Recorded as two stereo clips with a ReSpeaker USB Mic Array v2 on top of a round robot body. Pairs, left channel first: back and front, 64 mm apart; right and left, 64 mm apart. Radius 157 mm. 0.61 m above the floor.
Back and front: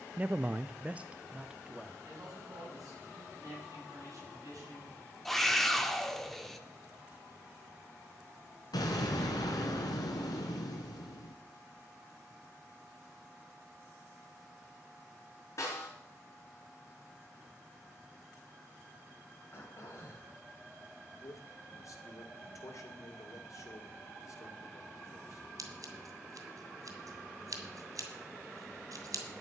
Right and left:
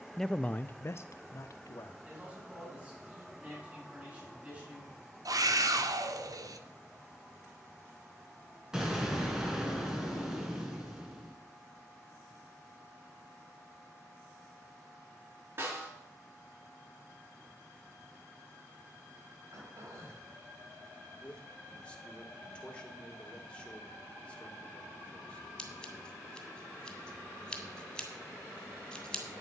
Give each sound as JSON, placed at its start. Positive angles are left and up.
{"t": 0.2, "sound": "a man speaking", "azimuth_deg": -5, "distance_m": 0.6}
{"t": 2.0, "sound": "a man speaking", "azimuth_deg": 25, "distance_m": 6.5}
{"t": 5.2, "sound": "a scream", "azimuth_deg": 90, "distance_m": 1.6}
{"t": 8.7, "sound": "an explosion", "azimuth_deg": 170, "distance_m": 2.0}
{"t": 15.6, "sound": "a snare drum", "azimuth_deg": 140, "distance_m": 4.5}
{"t": 19.5, "sound": "throat clearing", "azimuth_deg": 135, "distance_m": 3.0}
{"t": 21.2, "sound": "a man speaking", "azimuth_deg": -160, "distance_m": 2.5}
{"t": 25.6, "sound": "scissors", "azimuth_deg": -10, "distance_m": 2.0}